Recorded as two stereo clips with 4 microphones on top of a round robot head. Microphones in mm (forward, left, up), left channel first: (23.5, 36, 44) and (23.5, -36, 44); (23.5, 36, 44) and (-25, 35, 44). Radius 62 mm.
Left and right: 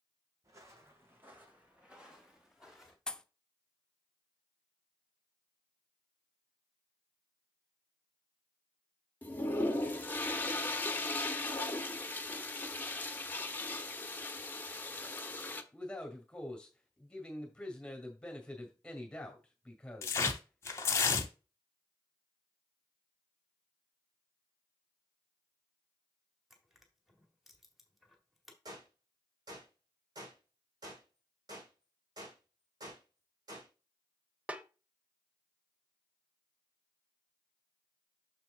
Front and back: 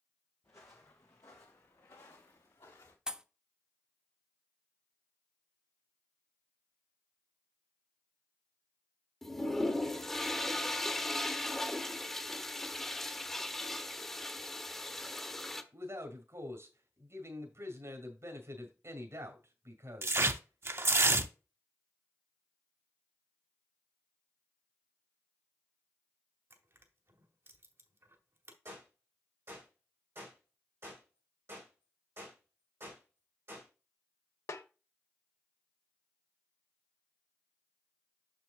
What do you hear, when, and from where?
0.4 s footsteps: 45° right, 1.7 m; by 3.0 s straight ahead, 2.5 m
3.1 s a pop: 150° left, 0.7 m
9.2 s a toilet flushing: 75° left, 1.2 m
15.7 s a man speaking: 170° left, 1.9 m
20.0 s tearing paper: 150° left, 0.8 m
26.5 s crushing: 175° right, 1.8 m
28.6 s a gunshot: 130° right, 4 m
34.5 s a snare drum: 20° right, 1.0 m